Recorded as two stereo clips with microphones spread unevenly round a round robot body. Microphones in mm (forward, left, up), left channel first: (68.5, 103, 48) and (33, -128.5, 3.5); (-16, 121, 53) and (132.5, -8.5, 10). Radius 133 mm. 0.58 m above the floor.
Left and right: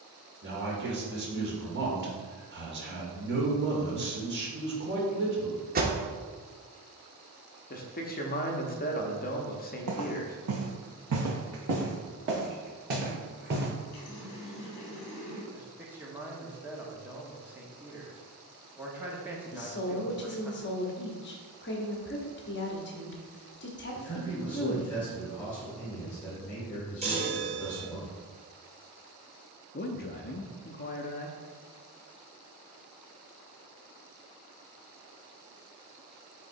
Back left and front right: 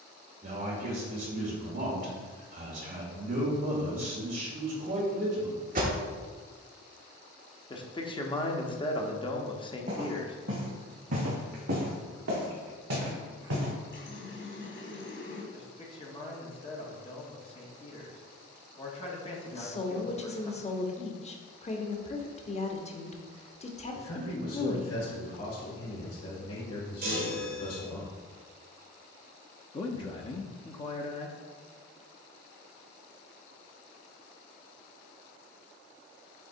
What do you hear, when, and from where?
0.4 s a man speaking: 75° right, 2.5 m
5.8 s an alarm: 65° right, 1.2 m
7.7 s a man speaking: 75° left, 0.9 m
9.9 s footsteps: 105° right, 2 m; by 13.7 s 50° right, 4 m
13.9 s a running tap: 110° left, 1.7 m
15.5 s a man speaking: 155° right, 1.1 m
19.5 s a woman speaking: 85° left, 1.1 m
23.9 s a man speaking: 170° left, 3 m
27.0 s a chime: 45° right, 2.5 m
29.7 s a man speaking: 80° left, 0.7 m